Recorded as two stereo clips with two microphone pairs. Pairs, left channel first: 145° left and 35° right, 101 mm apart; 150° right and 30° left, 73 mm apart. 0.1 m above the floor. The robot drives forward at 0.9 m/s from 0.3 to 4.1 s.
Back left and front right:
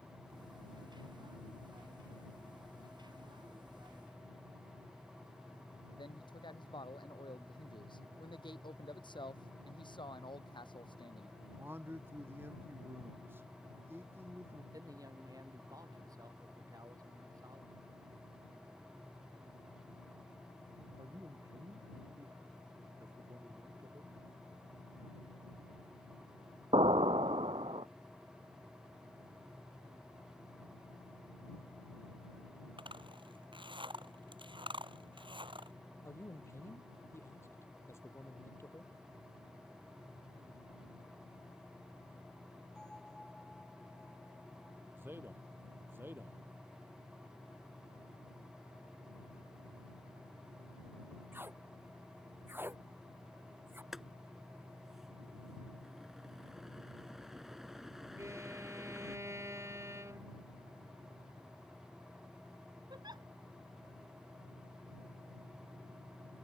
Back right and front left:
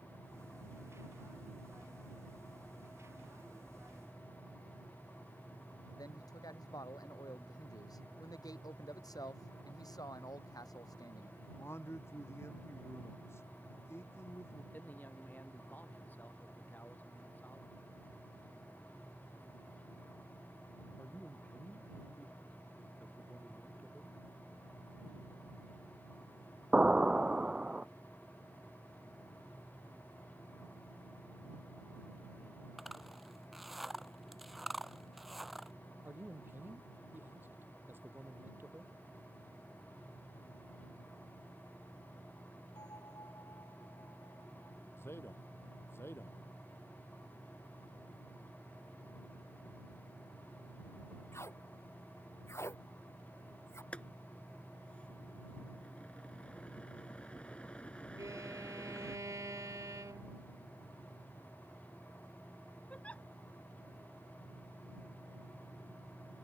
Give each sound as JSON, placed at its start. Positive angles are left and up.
{"t": 6.0, "sound": "a man speaking", "azimuth_deg": -175}
{"t": 11.4, "sound": "a man speaking", "azimuth_deg": -100}
{"t": 14.7, "sound": "a man speaking", "azimuth_deg": -85}
{"t": 21.0, "sound": "a man speaking", "azimuth_deg": -85}
{"t": 26.7, "sound": "an explosion", "azimuth_deg": -50}
{"t": 32.8, "sound": "a zipper", "azimuth_deg": -60}
{"t": 36.0, "sound": "a man speaking", "azimuth_deg": 85}
{"t": 42.8, "sound": "a bell", "azimuth_deg": -130}
{"t": 45.0, "sound": "a man speaking", "azimuth_deg": -100}
{"t": 51.3, "sound": "tape being pulled", "azimuth_deg": -100}
{"t": 53.9, "sound": "boiling", "azimuth_deg": -115}
{"t": 58.2, "sound": "a violin", "azimuth_deg": 15}
{"t": 62.9, "sound": "a giggle", "azimuth_deg": -80}